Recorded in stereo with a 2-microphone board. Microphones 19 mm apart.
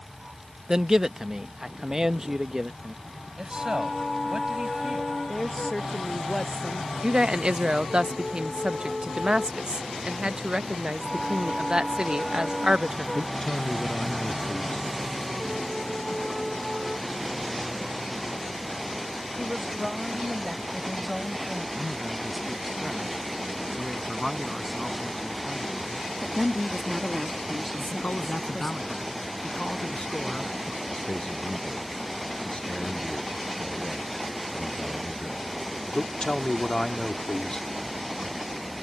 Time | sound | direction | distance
0.7 | a man speaking | 30° right (ahead or behind) | ?
3.4 | a man speaking | 35° right (ahead or behind) | ?
5.3 | a woman speaking | 25° left (ahead or behind) | ?
7.0 | a woman speaking | 50° right (ahead or behind) | ?
13.1 | a woman speaking | 45° left (ahead or behind) | ?
19.4 | a woman speaking | 5° right (ahead or behind) | ?
21.8 | a man speaking | 10° right (ahead or behind) | ?
26.2 | a woman speaking | centre (ahead or behind) | ?
27.8 | a man speaking | 75° left (ahead or behind) | ?
30.9 | a man speaking | 60° left (ahead or behind) | ?
35.9 | a woman speaking | 45° left (ahead or behind) | ?